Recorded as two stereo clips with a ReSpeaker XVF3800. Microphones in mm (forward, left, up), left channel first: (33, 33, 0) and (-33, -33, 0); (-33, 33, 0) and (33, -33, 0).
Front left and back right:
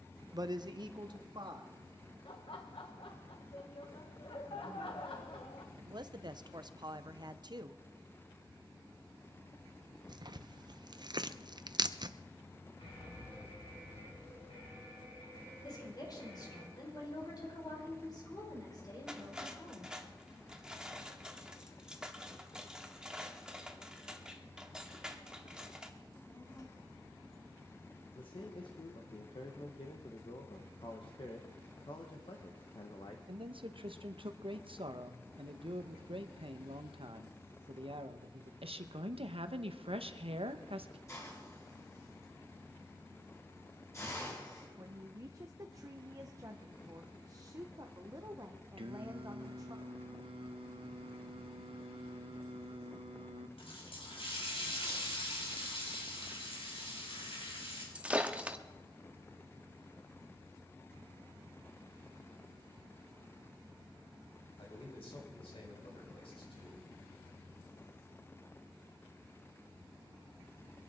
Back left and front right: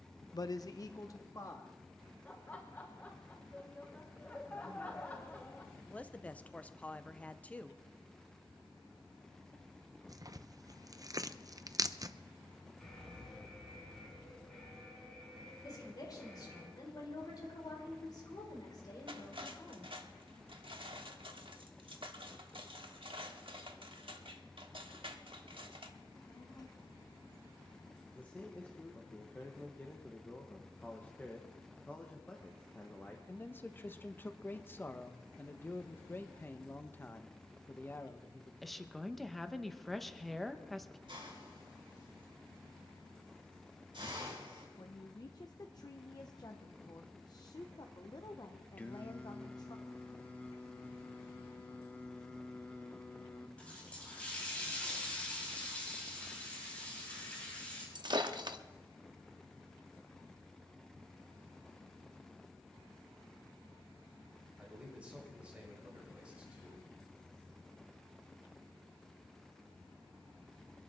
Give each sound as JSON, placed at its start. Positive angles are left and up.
{"t": 0.3, "sound": "a man speaking", "azimuth_deg": 180, "distance_m": 0.6}
{"t": 2.2, "sound": "laughter", "azimuth_deg": 65, "distance_m": 0.9}
{"t": 5.8, "sound": "a man speaking", "azimuth_deg": -155, "distance_m": 0.8}
{"t": 10.1, "sound": "tearing paper", "azimuth_deg": -95, "distance_m": 0.6}
{"t": 12.8, "sound": "an alarm", "azimuth_deg": 50, "distance_m": 10.0}
{"t": 15.6, "sound": "a woman speaking", "azimuth_deg": 90, "distance_m": 4.5}
{"t": 19.1, "sound": "cutlery clinking", "azimuth_deg": -55, "distance_m": 1.3}
{"t": 26.0, "sound": "a child speaking", "azimuth_deg": 95, "distance_m": 1.5}
{"t": 28.1, "sound": "a man speaking", "azimuth_deg": 65, "distance_m": 1.3}
{"t": 33.3, "sound": "a man speaking", "azimuth_deg": -155, "distance_m": 1.0}
{"t": 38.6, "sound": "a woman speaking", "azimuth_deg": -135, "distance_m": 0.8}
{"t": 41.1, "sound": "a hiss", "azimuth_deg": -15, "distance_m": 5.0}
{"t": 44.8, "sound": "a woman speaking", "azimuth_deg": 175, "distance_m": 0.8}
{"t": 48.8, "sound": "singing", "azimuth_deg": -150, "distance_m": 0.9}
{"t": 53.6, "sound": "a running tap", "azimuth_deg": 60, "distance_m": 5.5}
{"t": 58.0, "sound": "breaking glass", "azimuth_deg": -60, "distance_m": 0.9}
{"t": 64.6, "sound": "a man speaking", "azimuth_deg": 35, "distance_m": 5.5}